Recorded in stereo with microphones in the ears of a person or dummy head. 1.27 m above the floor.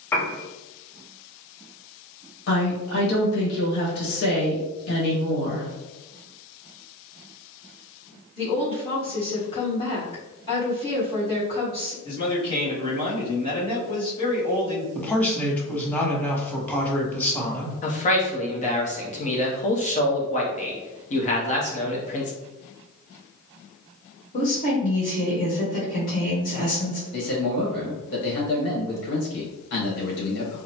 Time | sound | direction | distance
0.1 | a piano | 10° left (ahead or behind) | 0.5 m
2.5 | a woman speaking | 60° left (ahead or behind) | 1.2 m
8.4 | a woman speaking | 30° left (ahead or behind) | 1.7 m
12.1 | a man speaking | 30° left (ahead or behind) | 1.4 m
14.9 | a man speaking | 5° left (ahead or behind) | 1.0 m
17.8 | a man speaking | 40° left (ahead or behind) | 0.7 m
24.3 | a woman speaking | 45° left (ahead or behind) | 1.4 m
27.1 | a man speaking | 60° left (ahead or behind) | 1.3 m